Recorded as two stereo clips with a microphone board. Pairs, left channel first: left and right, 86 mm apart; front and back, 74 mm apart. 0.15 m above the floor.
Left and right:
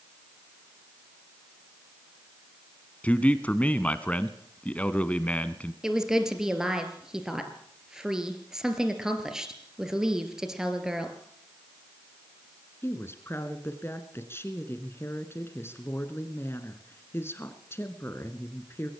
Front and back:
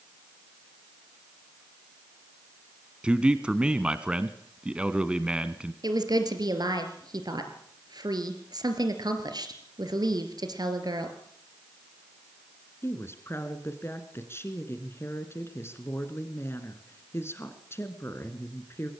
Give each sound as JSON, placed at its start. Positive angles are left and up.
{"t": 3.0, "sound": "a man speaking", "azimuth_deg": 130, "distance_m": 1.1}
{"t": 5.8, "sound": "a woman speaking", "azimuth_deg": -175, "distance_m": 3.0}
{"t": 12.8, "sound": "a woman speaking", "azimuth_deg": 40, "distance_m": 2.0}